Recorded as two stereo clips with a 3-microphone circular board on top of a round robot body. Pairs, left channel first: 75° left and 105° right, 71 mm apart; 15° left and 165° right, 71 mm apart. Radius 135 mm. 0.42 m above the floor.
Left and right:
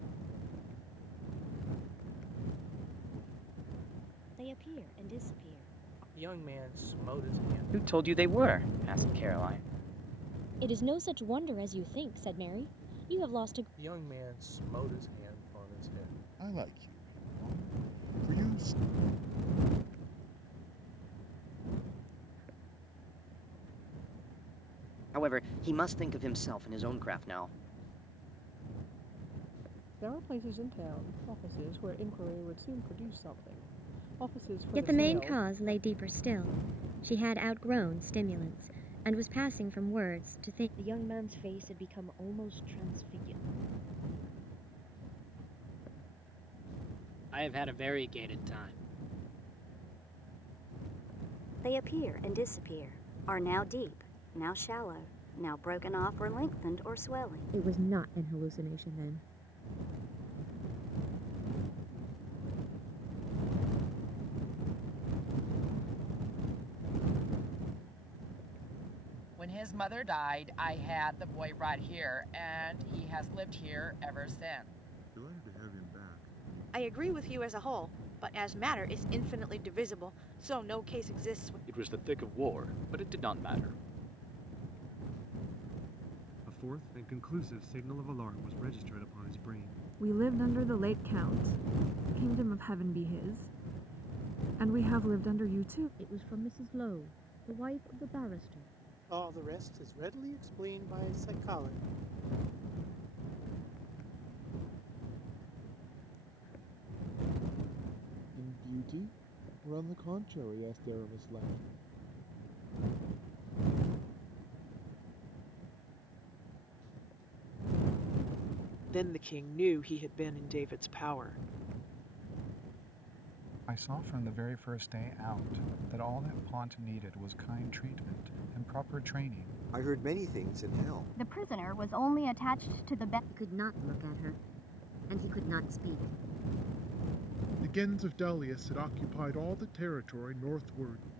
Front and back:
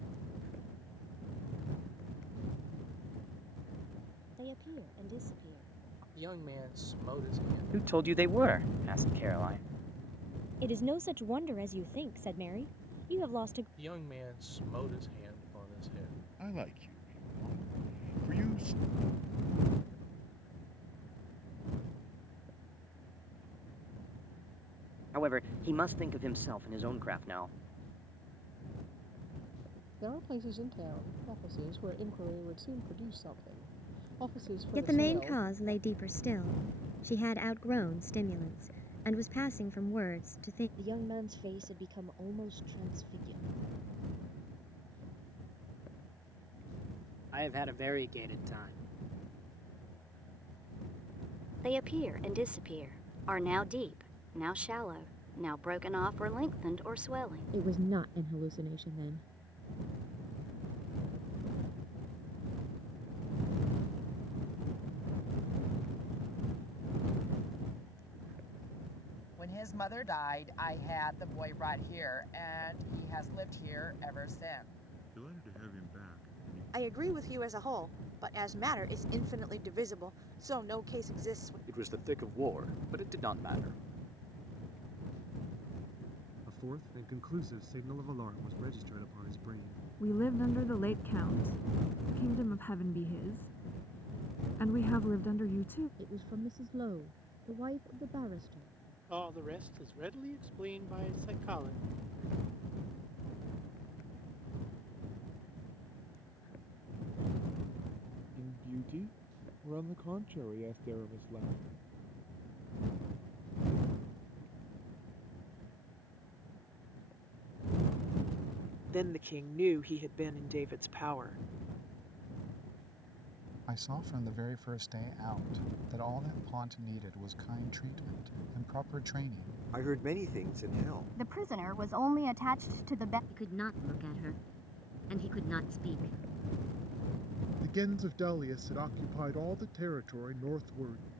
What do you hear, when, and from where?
4.4 s a woman speaking: 170° left
6.2 s a man speaking: 160° right
7.7 s a man speaking: 150° right
10.6 s a woman speaking: 110° right
13.8 s a man speaking: 80° right
16.4 s a man speaking: 90° right
25.1 s a man speaking: 155° left
30.0 s a woman speaking: 170° right
34.8 s a woman speaking: 40° right
40.8 s a woman speaking: 175° right
47.3 s a man speaking: straight behind
51.6 s a woman speaking: 125° left
57.5 s a woman speaking: 150° right
69.4 s a woman speaking: 30° right
75.2 s a man speaking: 80° right
76.7 s a woman speaking: straight behind
81.7 s a man speaking: 170° right
86.5 s a man speaking: 175° left
90.0 s a woman speaking: 50° right
96.0 s a woman speaking: straight behind
99.1 s a man speaking: 95° right
108.4 s a man speaking: 100° right
118.9 s a woman speaking: 140° left
123.7 s a man speaking: 165° right
129.7 s a man speaking: 125° right
131.2 s a woman speaking: 140° left
133.3 s a woman speaking: 65° right
137.6 s a man speaking: 170° left